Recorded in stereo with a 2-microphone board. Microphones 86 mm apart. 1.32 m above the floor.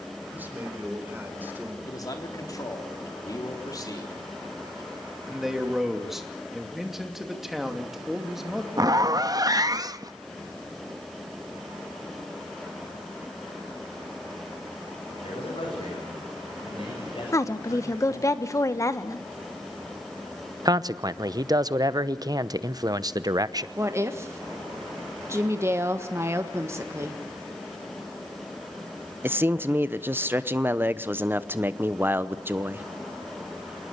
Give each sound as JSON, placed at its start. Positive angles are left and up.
{"t": 0.3, "sound": "a man speaking", "side_deg": -20, "distance_m": 4.5}
{"t": 1.9, "sound": "a man speaking", "side_deg": 40, "distance_m": 3.5}
{"t": 5.3, "sound": "a man speaking", "side_deg": -5, "distance_m": 2.5}
{"t": 8.8, "sound": "a zipper", "side_deg": -40, "distance_m": 0.7}
{"t": 15.2, "sound": "a man speaking", "side_deg": 85, "distance_m": 8.0}
{"t": 17.3, "sound": "a woman speaking", "side_deg": 35, "distance_m": 1.2}
{"t": 20.6, "sound": "a man speaking", "side_deg": -45, "distance_m": 0.8}
{"t": 23.8, "sound": "a woman speaking", "side_deg": -30, "distance_m": 1.5}
{"t": 29.2, "sound": "a man speaking", "side_deg": -25, "distance_m": 0.9}